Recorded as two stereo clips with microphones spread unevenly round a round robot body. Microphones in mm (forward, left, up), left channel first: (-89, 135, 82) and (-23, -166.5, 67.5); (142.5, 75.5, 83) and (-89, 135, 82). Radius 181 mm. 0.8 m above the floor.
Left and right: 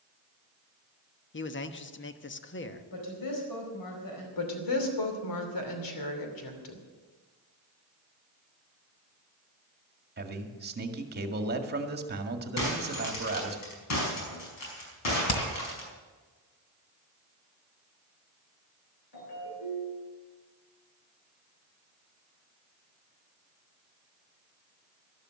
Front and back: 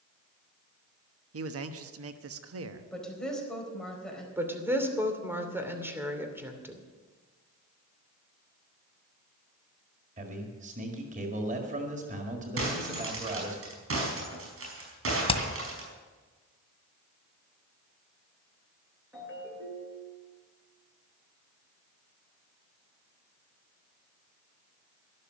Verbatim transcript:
He was anxious to make this clear. But to this both Martha and but to this both Martha and Cherry objected. Heavy, snaky cable led from this panel to the piece of apparatus.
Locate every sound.
1.3 s a man speaking: 155° left, 1.1 m
2.9 s a woman speaking: 75° left, 4 m
4.4 s a woman speaking: 85° left, 3 m
10.2 s a man speaking: 135° right, 1.9 m
12.6 s breaking glass: 135° left, 5 m
15.3 s hammering: 50° left, 2.0 m
19.1 s a ringtone: 85° left, 8.5 m